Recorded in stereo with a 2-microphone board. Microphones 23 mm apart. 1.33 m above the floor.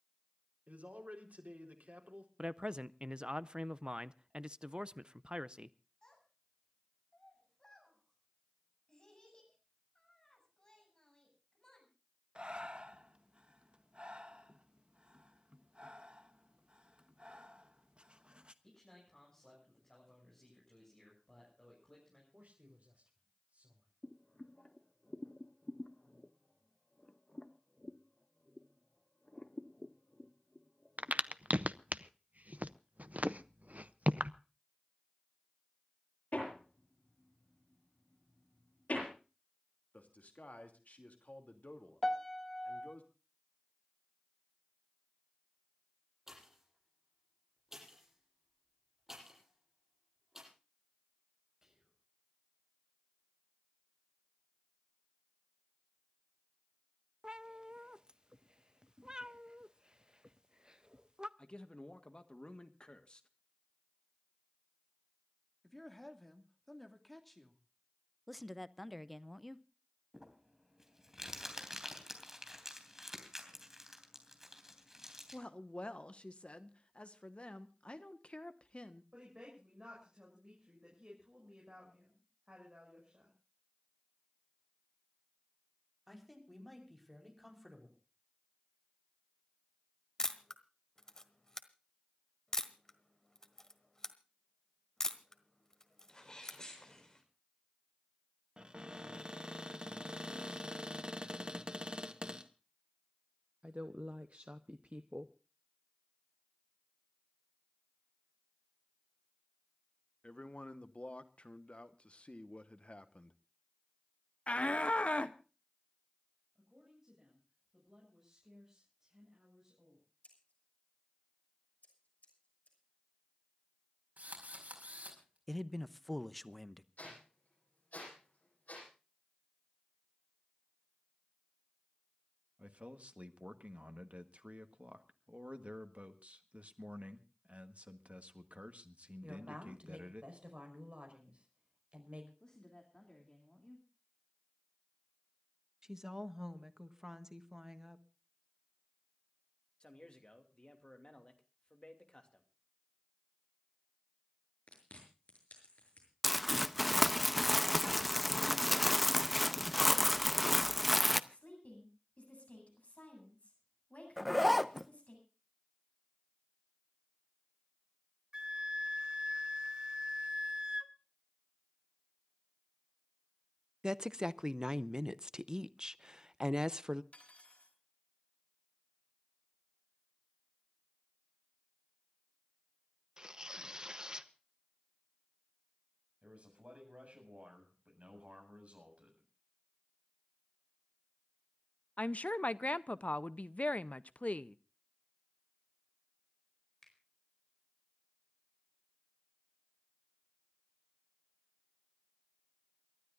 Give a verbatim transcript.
It is already today the capital. But at present, in his odd frame of mind and its divorcement from piracy, each night Tom slept with the telephone receiver to his ear, but though it clicked meant poor Steelers estimate. So much. Thus disguised, she is called the Dodel and goes. I get up and walk about the room and cursed. If you're ahead of him, they'll never catch you. Listen to that thunder again, won't you? Well, well, she said. As for them, I don't care a pin. But he begged me not to tell Dmitri that he had told me about him, added Alyosha. I think we might be fairly comfortable. I don't like shoppy people. Everyone in the block turned out to see what had happened. Ah! According to them, the blood was scarce ten hours old. It had been a foolish whim to... I fell asleep working on it at three o'clock, or thereabouts, this morning, and some tests with Carson seemed You're to indicate to that make it... the best of our new lodgings, and make... Listen to that thunder again, won't you? She's all home, echoed Franzi, flying up. Some years ago, the Emperor Menelik forbade the custom. Sleeping is the state of silence. Wakefulness is the state... That's exactly nine minutes to each. And as for... There was a flooding rush of water, but no harm resulted. I'm sure my grandpapa would be very much pleased.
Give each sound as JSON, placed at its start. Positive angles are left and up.
{"t": 0.7, "sound": "a man speaking", "side_deg": -80, "distance_m": 4.0}
{"t": 2.4, "sound": "a man speaking", "side_deg": -40, "distance_m": 0.5}
{"t": 6.0, "sound": "a child speaking", "side_deg": 30, "distance_m": 7.5}
{"t": 12.3, "sound": "breathing", "side_deg": -40, "distance_m": 1.0}
{"t": 18.6, "sound": "a man speaking", "side_deg": 20, "distance_m": 7.5}
{"t": 22.3, "sound": "a man speaking", "side_deg": -75, "distance_m": 5.5}
{"t": 24.0, "sound": "boiling", "side_deg": 35, "distance_m": 0.6}
{"t": 31.0, "sound": "a crack", "side_deg": -80, "distance_m": 0.6}
{"t": 36.3, "sound": "hammering", "side_deg": 75, "distance_m": 7.0}
{"t": 39.9, "sound": "a man speaking", "side_deg": 85, "distance_m": 3.0}
{"t": 42.0, "sound": "a piano", "side_deg": 15, "distance_m": 1.2}
{"t": 46.3, "sound": "a pop", "side_deg": -15, "distance_m": 7.5}
{"t": 51.6, "sound": "whispering", "side_deg": -15, "distance_m": 6.0}
{"t": 57.2, "sound": "a cat meowing", "side_deg": -30, "distance_m": 0.6}
{"t": 61.4, "sound": "a man speaking", "side_deg": 40, "distance_m": 1.6}
{"t": 65.6, "sound": "a man speaking", "side_deg": 5, "distance_m": 2.5}
{"t": 68.3, "sound": "a woman speaking", "side_deg": 0, "distance_m": 0.7}
{"t": 70.1, "sound": "crumpling", "side_deg": -15, "distance_m": 3.0}
{"t": 75.3, "sound": "a woman speaking", "side_deg": 45, "distance_m": 1.3}
{"t": 79.1, "sound": "a woman speaking", "side_deg": -30, "distance_m": 7.0}
{"t": 86.1, "sound": "a man speaking", "side_deg": 0, "distance_m": 4.5}
{"t": 90.2, "sound": "a camera shutter", "side_deg": 25, "distance_m": 1.4}
{"t": 96.1, "sound": "a sneeze", "side_deg": 30, "distance_m": 4.5}
{"t": 98.6, "sound": "a cupboard door", "side_deg": -40, "distance_m": 1.4}
{"t": 103.6, "sound": "a woman speaking", "side_deg": -65, "distance_m": 0.8}
{"t": 110.2, "sound": "a man speaking", "side_deg": 50, "distance_m": 1.3}
{"t": 114.5, "sound": "a shout", "side_deg": 50, "distance_m": 1.0}
{"t": 116.5, "sound": "a woman speaking", "side_deg": -20, "distance_m": 7.5}
{"t": 120.2, "sound": "scissors", "side_deg": 85, "distance_m": 6.5}
{"t": 124.2, "sound": "a drill", "side_deg": -85, "distance_m": 5.0}
{"t": 125.5, "sound": "a man speaking", "side_deg": 0, "distance_m": 0.7}
{"t": 127.0, "sound": "a whoosh", "side_deg": 80, "distance_m": 9.0}
{"t": 132.6, "sound": "a man speaking", "side_deg": -60, "distance_m": 1.5}
{"t": 139.2, "sound": "a woman speaking", "side_deg": -50, "distance_m": 5.0}
{"t": 142.4, "sound": "a woman speaking", "side_deg": 30, "distance_m": 3.0}
{"t": 145.8, "sound": "a woman speaking", "side_deg": -20, "distance_m": 1.5}
{"t": 149.8, "sound": "a man speaking", "side_deg": 40, "distance_m": 2.5}
{"t": 154.7, "sound": "chewing", "side_deg": 65, "distance_m": 7.0}
{"t": 156.2, "sound": "crumpling", "side_deg": 0, "distance_m": 0.7}
{"t": 161.3, "sound": "a woman speaking", "side_deg": 70, "distance_m": 8.0}
{"t": 164.2, "sound": "a zipper", "side_deg": -5, "distance_m": 0.7}
{"t": 168.3, "sound": "a flute", "side_deg": -35, "distance_m": 1.3}
{"t": 173.8, "sound": "a woman speaking", "side_deg": -30, "distance_m": 0.6}
{"t": 177.1, "sound": "cutlery clinking", "side_deg": 65, "distance_m": 4.0}
{"t": 183.2, "sound": "tearing paper", "side_deg": -30, "distance_m": 1.0}
{"t": 186.2, "sound": "a man speaking", "side_deg": -50, "distance_m": 7.5}
{"t": 192.0, "sound": "a woman speaking", "side_deg": 60, "distance_m": 0.6}
{"t": 196.8, "sound": "a finger snap", "side_deg": 20, "distance_m": 4.5}